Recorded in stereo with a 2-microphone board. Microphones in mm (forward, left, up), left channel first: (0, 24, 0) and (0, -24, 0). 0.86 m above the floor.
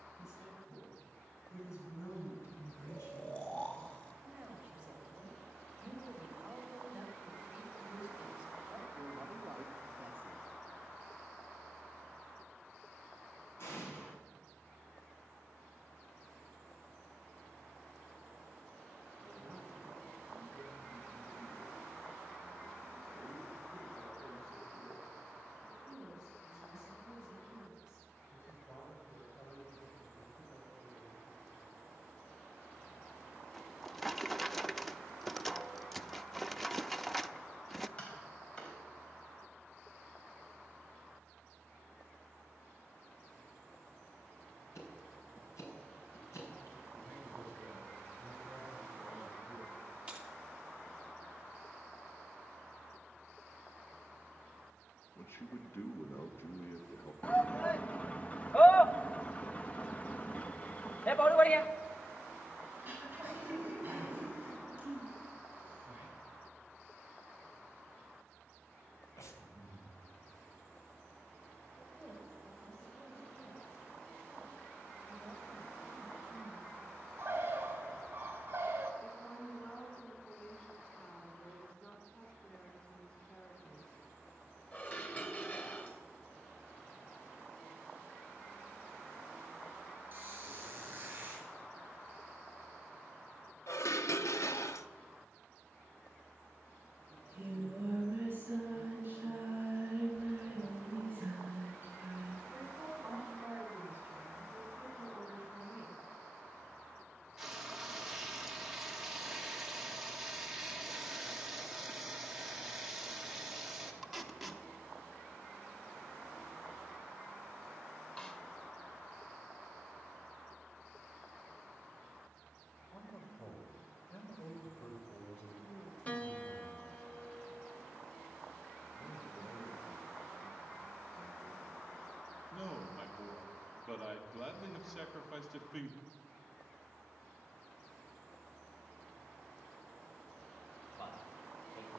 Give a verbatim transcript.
It is brilliant and gracious. Now, Giuseppe, you will be all grown up and free for your sports, but you'll never like dancing. Of course, it's recipe is the keys. This is part of the psychology of the pursuit of creativity. You handle this well. Next practice will all be yours. What she would do without Juliet to help her. Oh! Thế bố đi qua đi em. It is, as I suppose it is. So, you don't want to come in this case. If one dwells in a provincial town where it is not customary to use carriages, you are my sunshine, my only sunshine. Can I telephone to Marley, Miss Jane? He will take your orders from me. On the whole, Emma preferred boys a little more more loyal than conventional, and agreeable to her. No, my boy, but I'd gladly have sacrificed a finger. But take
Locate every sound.
0.2 s a woman speaking: 75° left (ahead or behind), 9.5 m
2.9 s snoring: 35° left (ahead or behind), 2 m
4.2 s a woman speaking: 25° right (ahead or behind), 3.5 m
8.9 s a man speaking: 35° right (ahead or behind), 1.5 m
13.6 s an explosion: 55° left (ahead or behind), 5 m
19.2 s a man speaking: 10° left (ahead or behind), 6.5 m
25.6 s a woman speaking: 15° right (ahead or behind), 6 m
28.3 s a man speaking: 50° left (ahead or behind), 4.5 m
33.5 s a drawer: centre (ahead or behind), 0.5 m
38.0 s tapping: 20° left (ahead or behind), 3.5 m
44.8 s ticking: 80° left, 5.5 m
46.9 s a man speaking: 25° right (ahead or behind), 5.5 m
50.1 s keys jangling: 25° right (ahead or behind), 1.6 m
55.1 s a man speaking: 55° left (ahead or behind), 1.4 m
57.2 s a shout: 30° left (ahead or behind), 0.9 m
62.7 s throat clearing: 35° right (ahead or behind), 8.5 m
69.2 s breathing: 85° left, 2.5 m
71.8 s a woman speaking: 5° left (ahead or behind), 3.5 m
77.2 s a bird: 45° right (ahead or behind), 2.5 m
79.0 s a woman speaking: 30° left (ahead or behind), 3 m
84.7 s dishes clattering: 35° left (ahead or behind), 2.5 m
90.1 s a squeak: 35° right (ahead or behind), 8 m
93.7 s dishes clattering: 70° left (ahead or behind), 0.7 m
97.1 s singing: 40° right (ahead or behind), 7.5 m
102.5 s a woman speaking: 40° right (ahead or behind), 5.5 m
107.4 s frying: 10° right (ahead or behind), 2.0 m
114.0 s tape being pulled: 5° right (ahead or behind), 1.4 m
118.2 s a snare drum: 20° left (ahead or behind), 1.4 m
122.9 s a man speaking: 60° left (ahead or behind), 3 m
126.1 s a piano: 30° left (ahead or behind), 0.9 m
128.9 s a man speaking: 65° left (ahead or behind), 3 m
132.5 s a man speaking: 5° right (ahead or behind), 1.9 m
141.0 s a man speaking: 75° left (ahead or behind), 4 m